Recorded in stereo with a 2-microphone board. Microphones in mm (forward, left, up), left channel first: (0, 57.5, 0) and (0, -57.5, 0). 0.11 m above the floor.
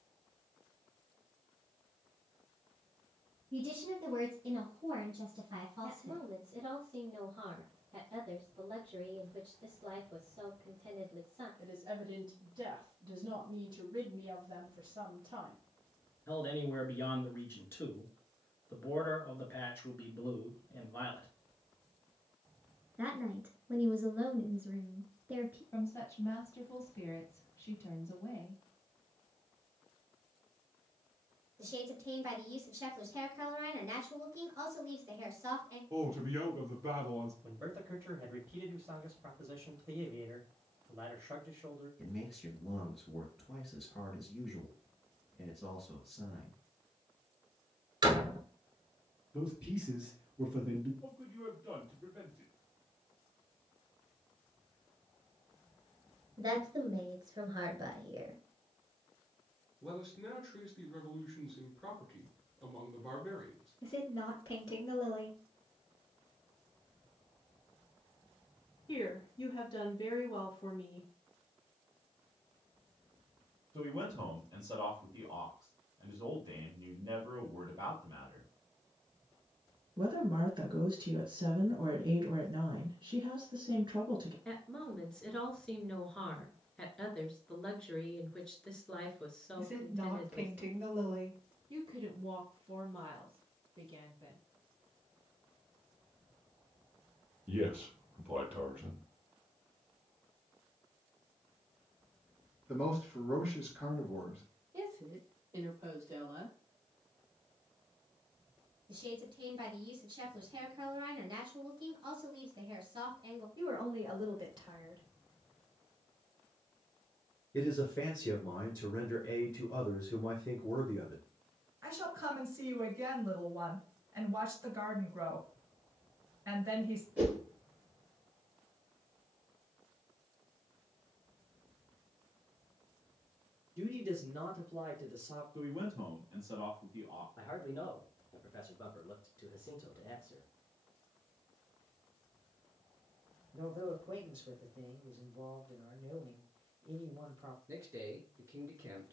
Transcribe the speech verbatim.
The addition of the words in a horn justify a At falsehood. moments it all seemed no harm, at others the luxury in which this life was so contentedly sunk. It is evident death does not mean to rid me of them for some time. Held anywhere beyond the region two, the border of the patch will be blue and violet. That night, when he was alone in his room, there appeared from such masterful spirits, she turns away. The shades obtained by the use of Scheffler's hair colorine are natural looking, also leaves the hair soft and... Oh, to be out of the battle. When Bertha Kircher had repeated Usanga's proposition to the aviator, the latter shrugged his shoulder. It makes your lungs work twice as hard as usual, and it's also a sign. Those pieces were for the... What could you have done to prevent it? That's the maids from hard by here. Let us now trace the revolutions in property among the barbarians. Is it not painting the lily? Here, you have done very well for me. So he went home and set off with the ox, and his old dame knew never a word about the matter. Whether Martha goes to you at seven or at eight or at nine, she has the same trouble to get. At moments it all seemed no harm, at others the luxury in which this life was so Is it not painting the lily? You couldn't walk four miles, began Ben. Yes, replied Tarzan. The most ferocious carnivores. Is it? Interposed Ella. The shades obtained by the use of Scheffler's hair colorine are natural looking, also leaves the hair soft and... You were only a little bit tired. It is a fancy of mine to render aid to others whom I think worthy of it. I shall come and see you again, little one, and watch the garden grow. And then he's... Duty does not apply to the soft... So he went home and set off with the ox. I hardly know. And Professor Bumper looked to Jacinto to answer. And although acquaintance with the thing was involved in our knowing any one prop... Next day, the king decamped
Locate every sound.
3.5 s a woman speaking: 45° right (ahead or behind), 2.5 m; by 6.2 s 30° right (ahead or behind), 1.6 m
5.8 s a woman speaking: 45° right (ahead or behind), 2.5 m
11.6 s a woman speaking: 40° right (ahead or behind), 2 m
16.3 s a man speaking: 20° left (ahead or behind), 1.3 m
23.0 s a woman speaking: 15° right (ahead or behind), 1.1 m
25.7 s a woman speaking: 25° left (ahead or behind), 1.6 m
31.6 s a woman speaking: 30° right (ahead or behind), 1.8 m
35.9 s a man speaking: 30° right (ahead or behind), 1.5 m
37.4 s a man speaking: 20° right (ahead or behind), 2.5 m
42.0 s a man speaking: centre (ahead or behind), 2 m
48.0 s a door slam: 40° right (ahead or behind), 1.1 m
49.3 s a man speaking: 10° right (ahead or behind), 1.7 m
51.0 s a man speaking: 15° right (ahead or behind), 1.9 m
56.4 s a woman speaking: 35° right (ahead or behind), 1.2 m
59.8 s a man speaking: centre (ahead or behind), 1.7 m
63.8 s a woman speaking: 30° left (ahead or behind), 1.6 m
68.9 s a woman speaking: 35° left (ahead or behind), 1.4 m
73.7 s a man speaking: 40° right (ahead or behind), 2.5 m
80.0 s a woman speaking: 40° right (ahead or behind), 1.9 m
84.5 s a woman speaking: 5° left (ahead or behind), 1.2 m
89.6 s a woman speaking: 15° right (ahead or behind), 2.5 m
91.7 s a woman speaking: 45° right (ahead or behind), 2 m
97.5 s a man speaking: 15° right (ahead or behind), 2.5 m
102.7 s a man speaking: 5° right (ahead or behind), 1.8 m
104.7 s a woman speaking: 25° right (ahead or behind), 2.5 m
108.9 s a woman speaking: 40° right (ahead or behind), 1.8 m
113.6 s a woman speaking: 40° right (ahead or behind), 1.9 m
117.5 s a man speaking: 15° left (ahead or behind), 1.4 m
121.8 s a woman speaking: 25° right (ahead or behind), 1.5 m
127.2 s a whoosh: 15° right (ahead or behind), 2 m
133.8 s a man speaking: 25° right (ahead or behind), 2 m
135.5 s a man speaking: 30° right (ahead or behind), 1.7 m
137.4 s a man speaking: 25° left (ahead or behind), 1.2 m
143.5 s a man speaking: 45° right (ahead or behind), 2.0 m
147.7 s a man speaking: 25° right (ahead or behind), 1.3 m